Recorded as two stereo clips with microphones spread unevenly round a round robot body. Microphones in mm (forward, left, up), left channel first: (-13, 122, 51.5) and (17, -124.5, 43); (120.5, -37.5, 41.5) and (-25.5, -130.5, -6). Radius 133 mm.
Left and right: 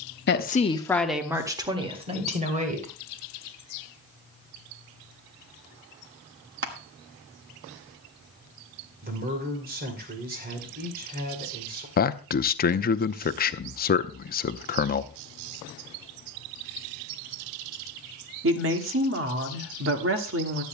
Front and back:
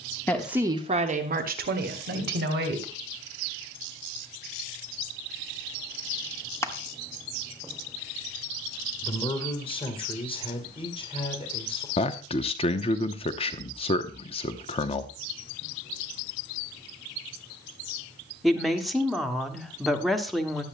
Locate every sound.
0.3 s a woman speaking: 125° left, 1.1 m; by 2.9 s 140° right, 3 m
6.6 s crushing: 50° right, 1.5 m
9.0 s a man speaking: 35° right, 2.5 m
12.0 s a man speaking: 95° left, 0.7 m
18.4 s a woman speaking: 70° right, 1.6 m